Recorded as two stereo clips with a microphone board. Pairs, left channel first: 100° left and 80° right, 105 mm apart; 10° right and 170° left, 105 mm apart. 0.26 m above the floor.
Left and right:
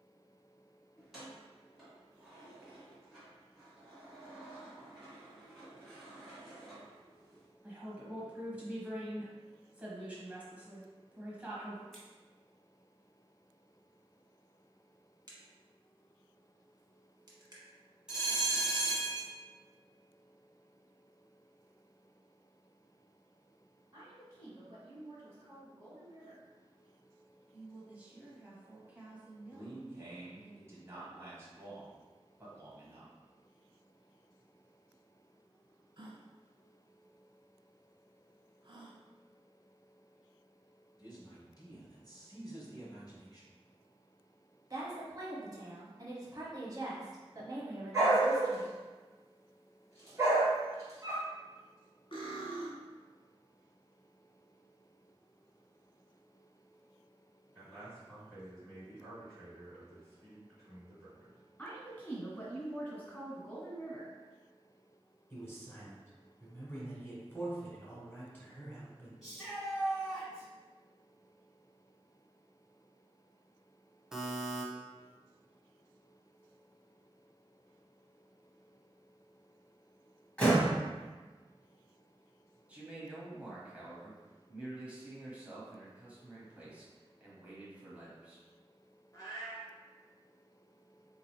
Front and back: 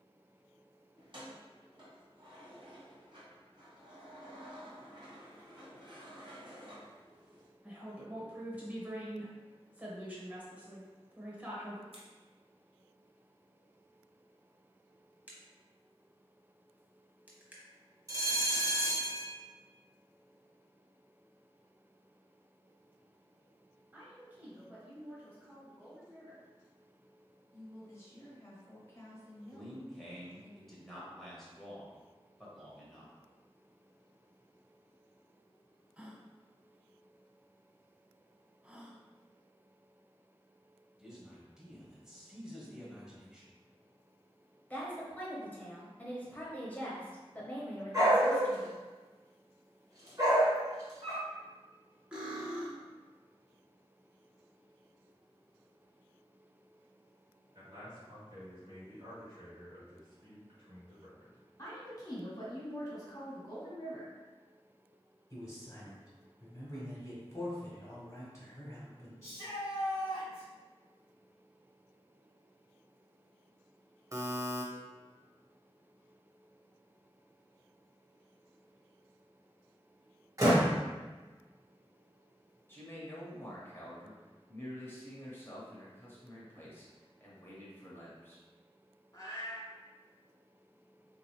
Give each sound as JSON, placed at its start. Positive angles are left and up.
{"t": 1.0, "sound": "keys jangling", "azimuth_deg": -165, "distance_m": 1.8}
{"t": 7.6, "sound": "a woman speaking", "azimuth_deg": -135, "distance_m": 1.0}
{"t": 11.9, "sound": "scissors", "azimuth_deg": -165, "distance_m": 1.6}
{"t": 15.3, "sound": "a crack", "azimuth_deg": -120, "distance_m": 1.0}
{"t": 18.1, "sound": "a bell", "azimuth_deg": -155, "distance_m": 0.8}
{"t": 23.9, "sound": "a woman speaking", "azimuth_deg": -125, "distance_m": 1.8}
{"t": 27.5, "sound": "a woman speaking", "azimuth_deg": -20, "distance_m": 1.1}
{"t": 29.5, "sound": "a man speaking", "azimuth_deg": -95, "distance_m": 1.0}
{"t": 36.0, "sound": "a gasp", "azimuth_deg": -110, "distance_m": 0.6}
{"t": 41.0, "sound": "a man speaking", "azimuth_deg": 90, "distance_m": 1.3}
{"t": 44.7, "sound": "a woman speaking", "azimuth_deg": -75, "distance_m": 1.1}
{"t": 47.9, "sound": "a dog barking", "azimuth_deg": -135, "distance_m": 1.4}
{"t": 52.1, "sound": "cutlery clinking", "azimuth_deg": 90, "distance_m": 1.2}
{"t": 57.5, "sound": "a man speaking", "azimuth_deg": -170, "distance_m": 1.8}
{"t": 61.6, "sound": "a woman speaking", "azimuth_deg": 30, "distance_m": 1.9}
{"t": 65.3, "sound": "a man speaking", "azimuth_deg": 40, "distance_m": 1.5}
{"t": 69.2, "sound": "a shout", "azimuth_deg": 5, "distance_m": 1.2}
{"t": 74.1, "sound": "a buzzer", "azimuth_deg": -160, "distance_m": 0.6}
{"t": 80.4, "sound": "a door slam", "azimuth_deg": 170, "distance_m": 1.1}
{"t": 82.7, "sound": "a man speaking", "azimuth_deg": -25, "distance_m": 1.1}
{"t": 89.1, "sound": "a cat meowing", "azimuth_deg": 40, "distance_m": 1.1}